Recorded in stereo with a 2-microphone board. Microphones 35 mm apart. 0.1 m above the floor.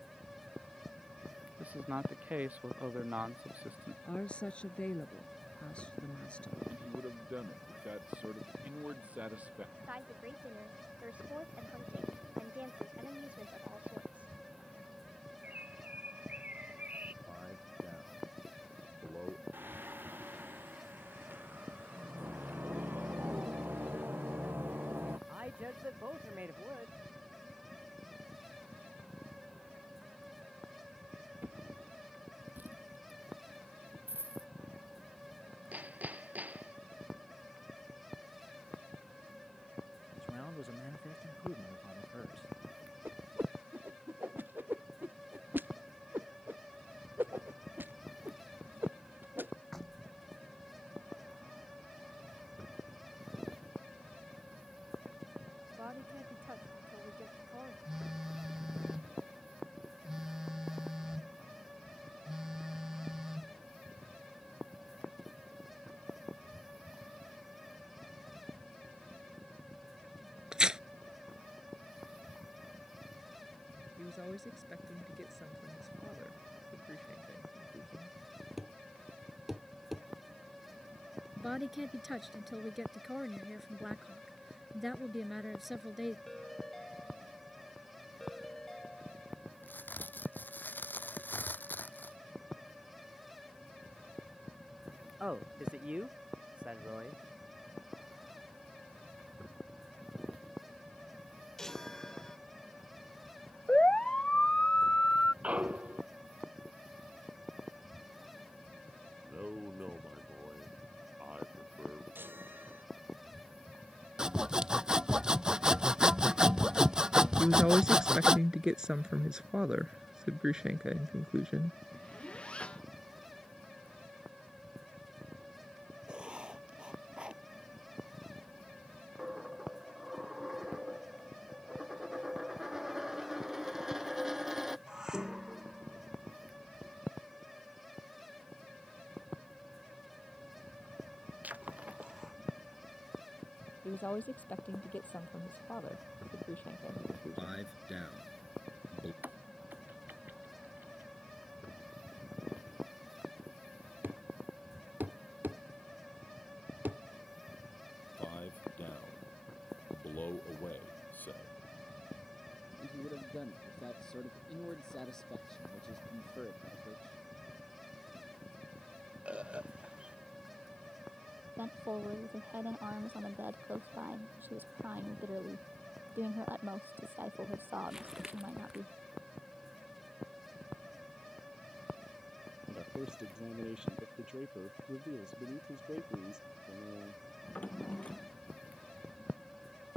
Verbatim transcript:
This is not the case with other non-subsistent. Are such available? Asked the master. He would have done it with that sort of inward satisfaction. Besides the great dinner, there is sport and hunting, and dances and amusements of all sorts. Five down. Below. I judge that both are made of wood. Was a manifest improvement upon the first. Body can't be touched until we get to Corinth. He was always expecting to get some from his father. Appreciate that. Body can't be touched until we get the coroner here from Blackhawk. That will be a matter of several days. Oh, is it you? Said Roy. He was always expecting to get some from his father, said Grushenka in conclusion. He was always expecting to get some from his father, said Grushenka in conclusion. Five down. Five down. Blow away, say. And he would have done it with that sort of inward satisfaction which is conferred by virtue. Uh. Bent forward with her head and arms on a bed close by, she was crying bitterly, doing her utmost to stifle her sobs that she might not be. And a first examination of the draper reveals beneath his draperies uh,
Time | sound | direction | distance
1.6 | a man speaking | 45° right (ahead or behind) | ?
4.0 | a woman speaking | 35° left (ahead or behind) | ?
6.7 | a man speaking | 45° right (ahead or behind) | ?
9.8 | a woman speaking | 40° right (ahead or behind) | ?
15.4 | a bird | 50° right (ahead or behind) | ?
17.2 | a man speaking | 20° right (ahead or behind) | ?
19.5 | singing | 75° right (ahead or behind) | ?
25.3 | a man speaking | 50° right (ahead or behind) | ?
31.4 | a drawer | 60° right (ahead or behind) | ?
34.1 | a dropped coin | 85° right | ?
35.7 | hammering | 50° right (ahead or behind) | ?
40.1 | a man speaking | 5° left (ahead or behind) | ?
43.0 | a whoosh | 70° right (ahead or behind) | ?
49.7 | knocking | 5° left (ahead or behind) | ?
55.7 | a woman speaking | 60° right (ahead or behind) | ?
57.9 | a phone buzzing | 15° right (ahead or behind) | ?
70.5 | tearing paper | 20° right (ahead or behind) | ?
74.0 | a woman speaking | centre (ahead or behind) | ?
78.6 | a thud | 10° right (ahead or behind) | ?
81.4 | a woman speaking | 5° right (ahead or behind) | ?
86.3 | a ringtone | 10° left (ahead or behind) | ?
89.6 | a crack | 65° left (ahead or behind) | ?
95.2 | a man speaking | 30° right (ahead or behind) | ?
101.6 | a chime | 15° left (ahead or behind) | ?
103.7 | a siren | 25° left (ahead or behind) | ?
105.4 | a clunk | 40° right (ahead or behind) | ?
109.2 | a man speaking | 35° right (ahead or behind) | ?
112.2 | a chime | 80° right | ?
114.2 | sawing | 20° right (ahead or behind) | ?
117.4 | a woman speaking | 20° right (ahead or behind) | ?
121.9 | a zipper | 30° left (ahead or behind) | ?
126.1 | writing | 30° right (ahead or behind) | ?
129.2 | a dropped coin | 10° right (ahead or behind) | ?
134.9 | dishes clattering | 20° right (ahead or behind) | ?
141.4 | breaking glass | 50° right (ahead or behind) | ?
143.8 | a woman speaking | 50° left (ahead or behind) | ?
147.4 | a man speaking | 10° right (ahead or behind) | ?
149.2 | a crack | 65° right (ahead or behind) | ?
154.0 | a thud | 65° right (ahead or behind) | ?
158.2 | a man speaking | 60° left (ahead or behind) | ?
162.8 | a man speaking | 15° left (ahead or behind) | ?
169.2 | a bird | 35° right (ahead or behind) | ?
171.6 | a woman speaking | 70° right (ahead or behind) | ?
177.9 | crumpling | 20° right (ahead or behind) | ?
182.7 | a man speaking | 20° right (ahead or behind) | ?
187.4 | a drawer | 40° left (ahead or behind) | ?